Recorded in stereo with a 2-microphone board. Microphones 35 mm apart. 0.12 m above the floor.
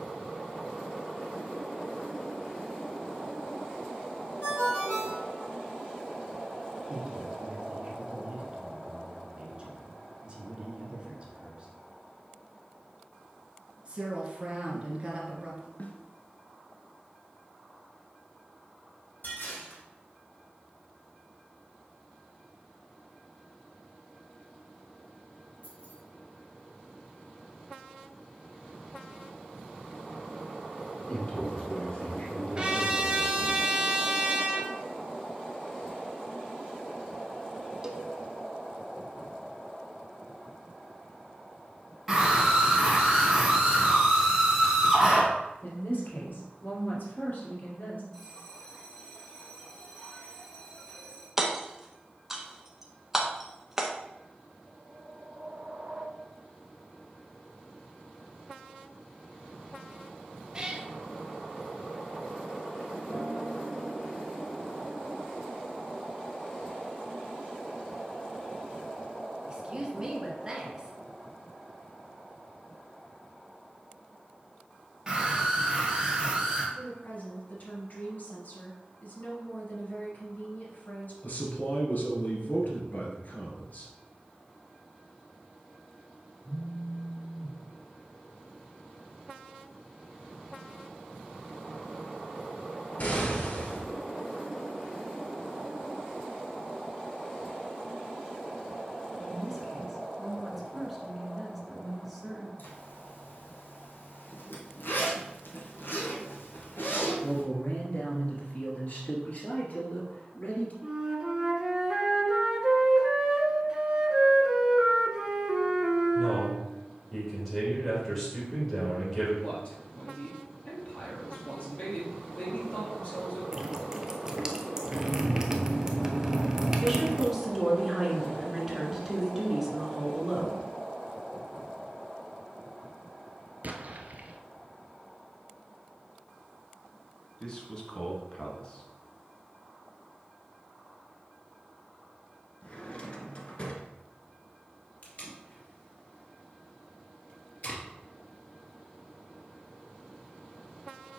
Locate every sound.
4.4 s a ringtone: 60° left (ahead or behind), 3.5 m
6.9 s a man speaking: 30° right (ahead or behind), 1.6 m
13.8 s a woman speaking: 30° right (ahead or behind), 1.6 m
15.8 s a snare drum: 45° left (ahead or behind), 0.7 m
19.2 s dishes clattering: 60° left (ahead or behind), 3.5 m
25.6 s keys jangling: 40° left (ahead or behind), 2 m
31.1 s a man speaking: 40° left (ahead or behind), 2 m
32.5 s a trumpet: 25° right (ahead or behind), 1.4 m
37.8 s a cowbell: 20° right (ahead or behind), 0.7 m
42.1 s a scream: 5° right (ahead or behind), 2.5 m
45.6 s a woman speaking: 60° left (ahead or behind), 3 m
48.1 s a bell: 10° left (ahead or behind), 2.5 m
51.4 s hammering: 15° right (ahead or behind), 0.9 m
54.7 s a whoosh: 30° right (ahead or behind), 0.9 m
60.5 s a cat meowing: 20° right (ahead or behind), 0.9 m
63.1 s a guitar: 45° left (ahead or behind), 2.5 m
69.4 s a woman speaking: 25° right (ahead or behind), 1.4 m
75.1 s a scream: 25° right (ahead or behind), 3 m
76.8 s a woman speaking: 50° left (ahead or behind), 2.5 m
81.2 s a man speaking: 50° left (ahead or behind), 1.8 m
86.4 s a phone buzzing: 25° left (ahead or behind), 1.0 m
93.0 s an explosion: 50° left (ahead or behind), 1.3 m
99.2 s a woman speaking: centre (ahead or behind), 1.7 m
102.6 s a zipper: 80° left, 1.4 m
107.2 s a man speaking: 50° left (ahead or behind), 2 m
110.8 s a flute: 25° right (ahead or behind), 0.9 m
116.2 s a man speaking: centre (ahead or behind), 3.5 m
119.4 s a man speaking: 35° left (ahead or behind), 2.5 m
123.5 s dripping: 20° right (ahead or behind), 0.8 m
126.8 s a woman speaking: 10° right (ahead or behind), 1.7 m
133.6 s an explosion: 55° right (ahead or behind), 0.6 m
137.4 s a man speaking: 20° left (ahead or behind), 1.4 m
142.6 s a drawer: 35° left (ahead or behind), 1.0 m
145.0 s tape being pulled: 45° left (ahead or behind), 2 m